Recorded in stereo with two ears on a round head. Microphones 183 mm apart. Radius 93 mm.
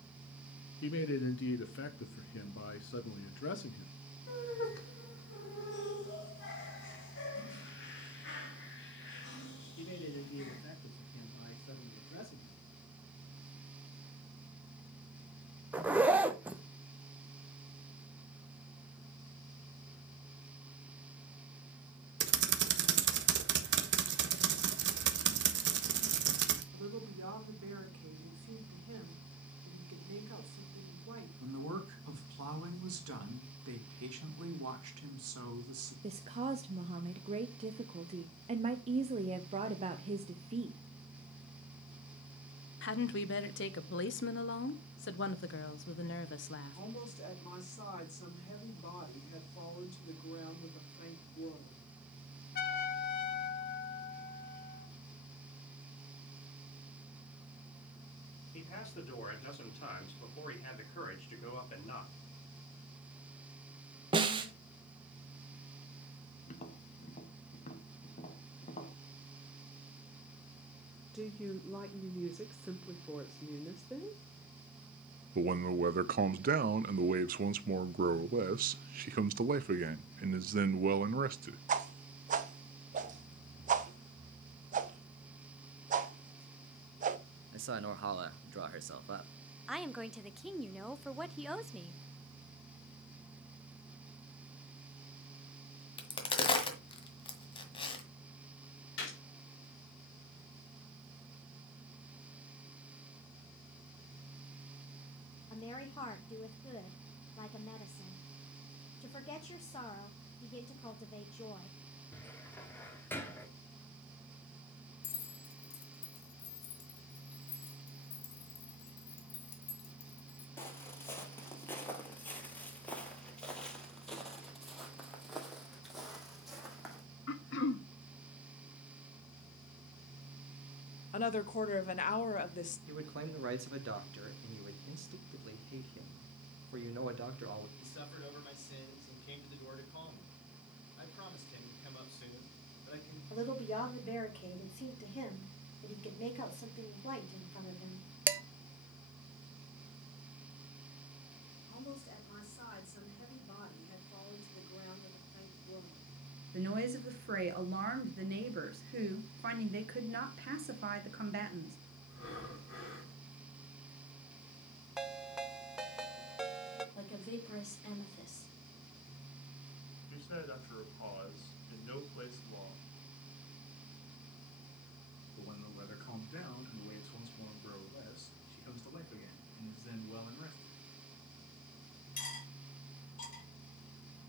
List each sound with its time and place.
0.8 s a man speaking: 65° left (ahead or behind), 0.9 m
4.3 s laughter: 65° left (ahead or behind), 2.0 m
9.8 s a man speaking: 70° left (ahead or behind), 5 m
15.7 s a zipper: 10° right (ahead or behind), 0.8 m
22.2 s typing on a keyboard: 60° right (ahead or behind), 1.2 m
26.7 s a woman speaking: 80° right, 3 m
31.4 s a woman speaking: 75° right (ahead or behind), 2.5 m
36.0 s a woman speaking: 35° right (ahead or behind), 0.7 m
42.8 s a woman speaking: 55° left (ahead or behind), 0.8 m
46.7 s a woman speaking: 40° left (ahead or behind), 4 m
52.5 s a trumpet: 50° left (ahead or behind), 1.2 m
58.5 s a man speaking: 35° left (ahead or behind), 3.5 m
64.1 s a snare drum: 25° right (ahead or behind), 0.9 m
66.5 s tapping: 35° left (ahead or behind), 1.1 m
71.1 s a woman speaking: centre (ahead or behind), 0.8 m
75.3 s a man speaking: 40° right (ahead or behind), 0.6 m
81.7 s a whoosh: 40° right (ahead or behind), 0.8 m
87.5 s a man speaking: 55° right (ahead or behind), 0.6 m
89.7 s a woman speaking: centre (ahead or behind), 0.7 m
96.0 s a crack: 25° left (ahead or behind), 1.8 m
99.0 s a gunshot: 65° left (ahead or behind), 3.5 m
105.5 s a woman speaking: 20° left (ahead or behind), 1.1 m
112.1 s a cupboard door: 10° left (ahead or behind), 1.4 m
115.0 s keys jangling: 55° left (ahead or behind), 1.7 m
120.6 s footsteps: 10° left (ahead or behind), 1.9 m; by 127.1 s 5° right (ahead or behind), 3 m
127.3 s throat clearing: 60° left (ahead or behind), 0.6 m
131.1 s a woman speaking: 40° left (ahead or behind), 0.8 m
132.9 s a man speaking: 60° right (ahead or behind), 1.6 m
137.8 s a man speaking: 60° left (ahead or behind), 4.5 m
143.3 s a woman speaking: 35° left (ahead or behind), 3.5 m
148.3 s dishes clattering: 10° right (ahead or behind), 0.5 m
151.7 s a woman speaking: 40° left (ahead or behind), 4 m
156.5 s a woman speaking: 50° right (ahead or behind), 1.8 m
162.1 s breathing: 60° left (ahead or behind), 5.5 m
165.0 s a ringtone: 5° right (ahead or behind), 1.1 m
166.9 s a woman speaking: 35° left (ahead or behind), 5.5 m
170.1 s a man speaking: 85° left, 2.5 m
175.4 s a man speaking: 55° left (ahead or behind), 4.5 m
182.2 s cutlery clinking: 40° left (ahead or behind), 3.5 m